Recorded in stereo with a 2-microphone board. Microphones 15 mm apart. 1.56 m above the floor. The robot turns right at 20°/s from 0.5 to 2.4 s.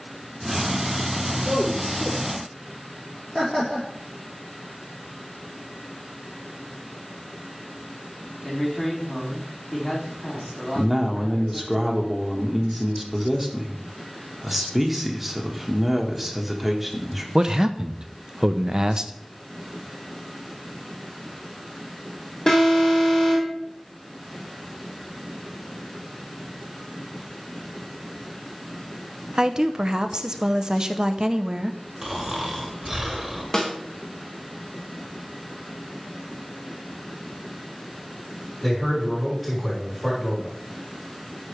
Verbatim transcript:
Oh, shit. In returning home, he had to pass the long Now an indescribable uneasiness possessed me. A species of nervous hesitation. What happened? Odin asked. I do, perhaps, as well as I should like anywhere. They heard the remote tinkling of the front door.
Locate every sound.
1.4 s a man speaking: 10° left (ahead or behind), 4.5 m; by 3.9 s 5° right (ahead or behind), 4.5 m
8.4 s a man speaking: 40° left (ahead or behind), 5 m
10.8 s a man speaking: 5° right (ahead or behind), 1.6 m
17.4 s a man speaking: 40° right (ahead or behind), 0.7 m
22.5 s an alarm: 50° left (ahead or behind), 5.5 m
29.4 s a woman speaking: 45° right (ahead or behind), 0.7 m
32.0 s snoring: 10° right (ahead or behind), 1.9 m
33.5 s a snare drum: 45° left (ahead or behind), 1.8 m
38.6 s a man speaking: 25° left (ahead or behind), 4 m